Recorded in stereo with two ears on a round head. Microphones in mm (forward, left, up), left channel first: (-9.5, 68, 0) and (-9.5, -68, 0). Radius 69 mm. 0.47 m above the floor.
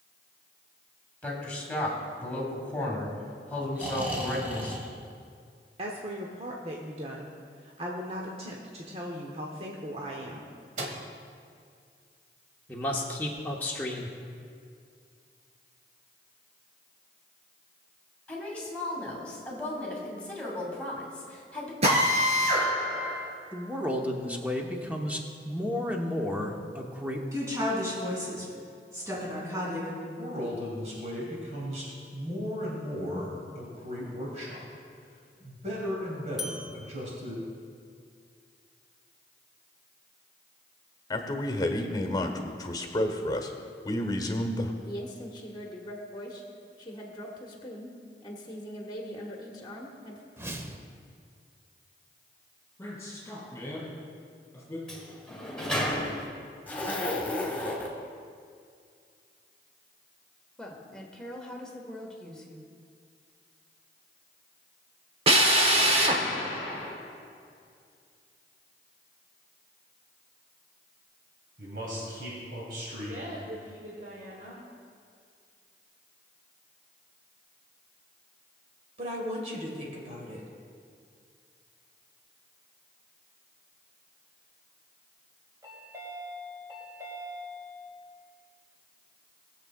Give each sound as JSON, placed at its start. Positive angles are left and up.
{"t": 1.2, "sound": "a man speaking", "side_deg": 10, "distance_m": 2.5}
{"t": 3.8, "sound": "snoring", "side_deg": -10, "distance_m": 2.0}
{"t": 5.8, "sound": "a woman speaking", "side_deg": -40, "distance_m": 1.1}
{"t": 10.8, "sound": "a microwave", "side_deg": -50, "distance_m": 1.7}
{"t": 12.7, "sound": "a man speaking", "side_deg": 10, "distance_m": 1.0}
{"t": 18.3, "sound": "a woman speaking", "side_deg": 10, "distance_m": 2.5}
{"t": 21.8, "sound": "a drill", "side_deg": -40, "distance_m": 3.5}
{"t": 23.5, "sound": "a man speaking", "side_deg": -10, "distance_m": 1.0}
{"t": 27.3, "sound": "a woman speaking", "side_deg": -20, "distance_m": 3.5}
{"t": 30.0, "sound": "a man speaking", "side_deg": -45, "distance_m": 3.0}
{"t": 36.4, "sound": "a bell", "side_deg": 0, "distance_m": 1.2}
{"t": 41.1, "sound": "a man speaking", "side_deg": 25, "distance_m": 1.3}
{"t": 44.8, "sound": "a woman speaking", "side_deg": 30, "distance_m": 1.4}
{"t": 50.4, "sound": "a whoosh", "side_deg": -15, "distance_m": 0.9}
{"t": 52.8, "sound": "a man speaking", "side_deg": 15, "distance_m": 5.0}
{"t": 54.9, "sound": "a sliding door", "side_deg": 5, "distance_m": 2.5}
{"t": 56.7, "sound": "a zipper", "side_deg": 10, "distance_m": 2.0}
{"t": 60.6, "sound": "a woman speaking", "side_deg": 5, "distance_m": 1.5}
{"t": 65.3, "sound": "a drill", "side_deg": -40, "distance_m": 1.1}
{"t": 71.6, "sound": "a man speaking", "side_deg": -70, "distance_m": 3.0}
{"t": 73.1, "sound": "a woman speaking", "side_deg": -50, "distance_m": 2.0}
{"t": 79.0, "sound": "a woman speaking", "side_deg": -45, "distance_m": 2.5}
{"t": 85.6, "sound": "a chime", "side_deg": -25, "distance_m": 3.0}